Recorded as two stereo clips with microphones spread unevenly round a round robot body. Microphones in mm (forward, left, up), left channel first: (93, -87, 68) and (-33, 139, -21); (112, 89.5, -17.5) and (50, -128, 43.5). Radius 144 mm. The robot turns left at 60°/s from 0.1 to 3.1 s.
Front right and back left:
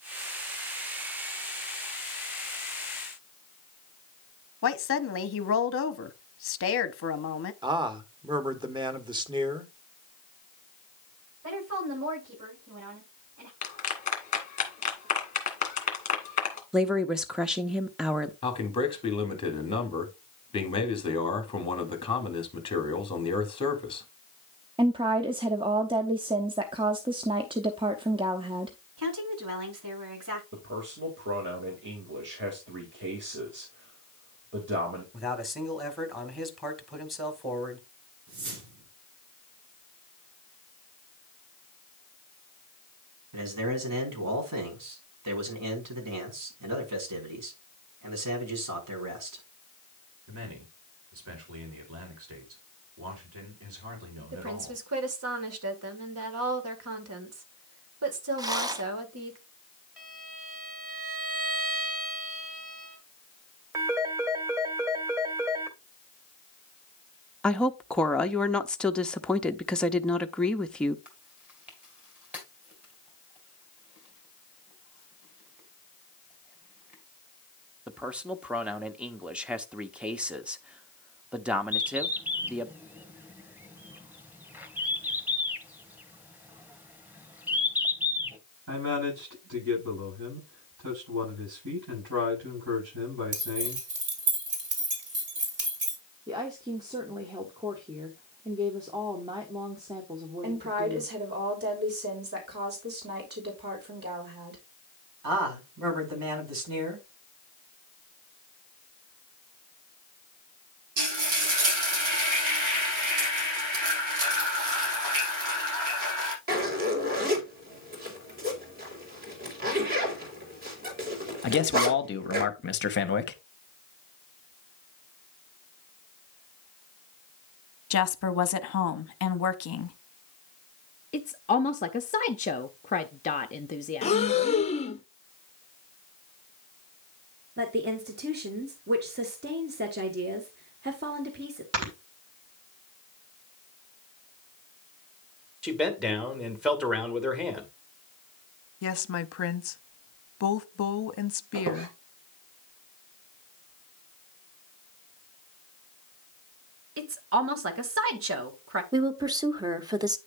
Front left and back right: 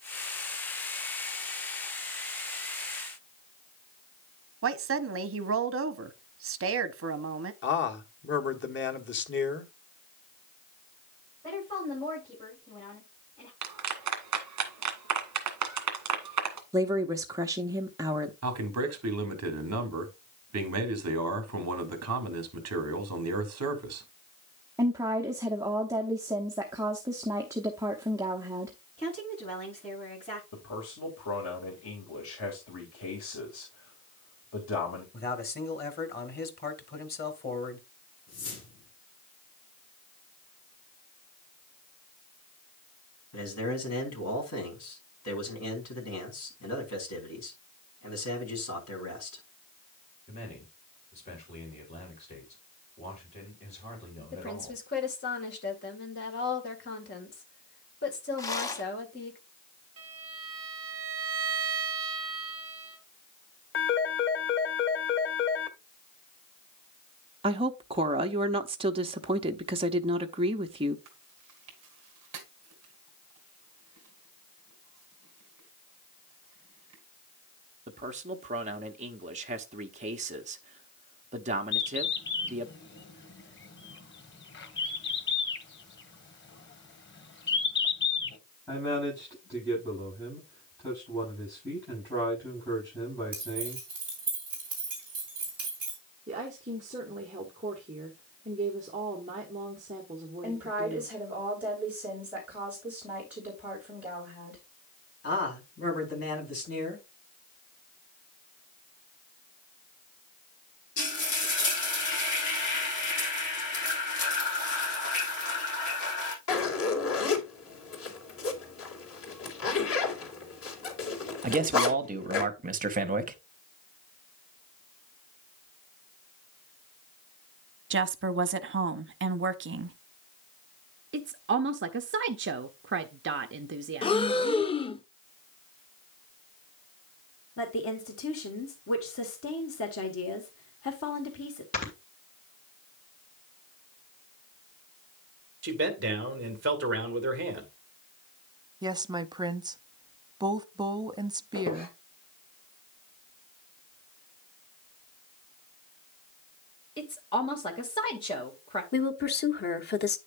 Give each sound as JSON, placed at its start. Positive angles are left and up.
{"t": 4.6, "sound": "a woman speaking", "azimuth_deg": -105, "distance_m": 1.0}
{"t": 7.6, "sound": "a man speaking", "azimuth_deg": 55, "distance_m": 1.5}
{"t": 11.4, "sound": "a woman speaking", "azimuth_deg": 150, "distance_m": 7.0}
{"t": 13.6, "sound": "a clap", "azimuth_deg": -130, "distance_m": 1.8}
{"t": 16.7, "sound": "a woman speaking", "azimuth_deg": 160, "distance_m": 0.6}
{"t": 18.4, "sound": "a man speaking", "azimuth_deg": -140, "distance_m": 2.0}
{"t": 24.8, "sound": "a woman speaking", "azimuth_deg": 165, "distance_m": 0.7}
{"t": 29.0, "sound": "a woman speaking", "azimuth_deg": 140, "distance_m": 8.0}
{"t": 30.5, "sound": "a man speaking", "azimuth_deg": 80, "distance_m": 2.5}
{"t": 35.1, "sound": "a man speaking", "azimuth_deg": 35, "distance_m": 1.9}
{"t": 38.3, "sound": "a whoosh", "azimuth_deg": 105, "distance_m": 4.5}
{"t": 43.3, "sound": "a man speaking", "azimuth_deg": 105, "distance_m": 4.5}
{"t": 50.3, "sound": "a man speaking", "azimuth_deg": 130, "distance_m": 3.0}
{"t": 54.3, "sound": "a woman speaking", "azimuth_deg": 120, "distance_m": 1.9}
{"t": 58.4, "sound": "a rattle", "azimuth_deg": 105, "distance_m": 0.7}
{"t": 60.0, "sound": "a violin", "azimuth_deg": -155, "distance_m": 3.0}
{"t": 63.7, "sound": "a phone ringing", "azimuth_deg": 45, "distance_m": 1.8}
{"t": 67.4, "sound": "a woman speaking", "azimuth_deg": 180, "distance_m": 0.6}
{"t": 71.0, "sound": "chewing", "azimuth_deg": -160, "distance_m": 2.5}
{"t": 77.9, "sound": "a man speaking", "azimuth_deg": -175, "distance_m": 0.8}
{"t": 81.7, "sound": "a bird", "azimuth_deg": 35, "distance_m": 2.5}
{"t": 88.7, "sound": "a man speaking", "azimuth_deg": 150, "distance_m": 7.0}
{"t": 93.3, "sound": "keys jangling", "azimuth_deg": 170, "distance_m": 4.0}
{"t": 96.3, "sound": "a woman speaking", "azimuth_deg": -175, "distance_m": 1.3}
{"t": 100.4, "sound": "a woman speaking", "azimuth_deg": 165, "distance_m": 4.0}
{"t": 105.2, "sound": "a man speaking", "azimuth_deg": 120, "distance_m": 5.5}
{"t": 111.0, "sound": "frying", "azimuth_deg": 125, "distance_m": 5.0}
{"t": 116.5, "sound": "a zipper", "azimuth_deg": 75, "distance_m": 3.5}
{"t": 121.4, "sound": "a man speaking", "azimuth_deg": -85, "distance_m": 1.0}
{"t": 127.9, "sound": "a woman speaking", "azimuth_deg": -90, "distance_m": 0.9}
{"t": 131.1, "sound": "a woman speaking", "azimuth_deg": -135, "distance_m": 0.6}
{"t": 134.0, "sound": "breathing", "azimuth_deg": 15, "distance_m": 0.5}
{"t": 137.6, "sound": "a woman speaking", "azimuth_deg": 75, "distance_m": 1.8}
{"t": 141.7, "sound": "snoring", "azimuth_deg": 130, "distance_m": 2.5}
{"t": 145.6, "sound": "a man speaking", "azimuth_deg": -160, "distance_m": 1.8}
{"t": 148.8, "sound": "a woman speaking", "azimuth_deg": -25, "distance_m": 0.7}
{"t": 151.5, "sound": "a squeak", "azimuth_deg": 135, "distance_m": 3.5}
{"t": 157.0, "sound": "a woman speaking", "azimuth_deg": 140, "distance_m": 2.0}
{"t": 158.9, "sound": "a woman speaking", "azimuth_deg": 60, "distance_m": 1.3}